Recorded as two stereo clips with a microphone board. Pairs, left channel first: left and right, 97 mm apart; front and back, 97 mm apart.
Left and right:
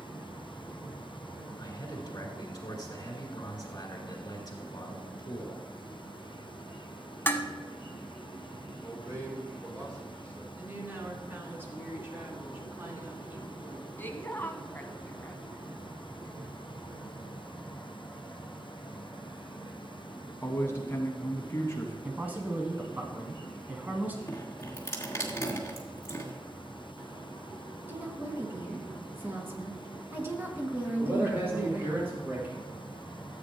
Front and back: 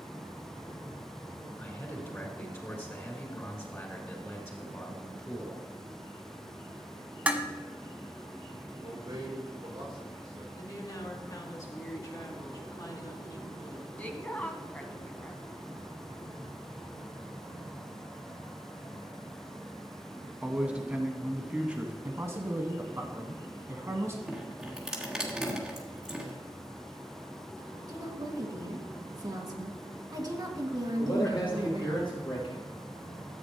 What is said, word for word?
I headed directly towards the heavy bronze ladder that led to the bottom of the pool. Obey with velocity. The noon hour countless weary travelers climbing up the jump. Ding dong! Right there, right. Always depending on the future. The possibility of buckling, a harmless. Do not worry, dear, said Osmond. I do not think we are in the weather has the appearance of breaking.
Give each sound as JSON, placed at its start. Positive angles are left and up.
{"t": 1.6, "sound": "a man speaking", "azimuth_deg": 60, "distance_m": 2.5}
{"t": 7.3, "sound": "dishes clattering", "azimuth_deg": 120, "distance_m": 0.8}
{"t": 8.8, "sound": "a man speaking", "azimuth_deg": -140, "distance_m": 4.0}
{"t": 10.6, "sound": "a woman speaking", "azimuth_deg": -35, "distance_m": 2.0}
{"t": 14.0, "sound": "a woman speaking", "azimuth_deg": 55, "distance_m": 1.1}
{"t": 20.4, "sound": "a man speaking", "azimuth_deg": 115, "distance_m": 1.2}
{"t": 22.0, "sound": "a man speaking", "azimuth_deg": -145, "distance_m": 1.2}
{"t": 24.3, "sound": "dripping", "azimuth_deg": 100, "distance_m": 1.8}
{"t": 27.9, "sound": "a woman speaking", "azimuth_deg": -145, "distance_m": 2.0}
{"t": 31.0, "sound": "a man speaking", "azimuth_deg": -25, "distance_m": 4.0}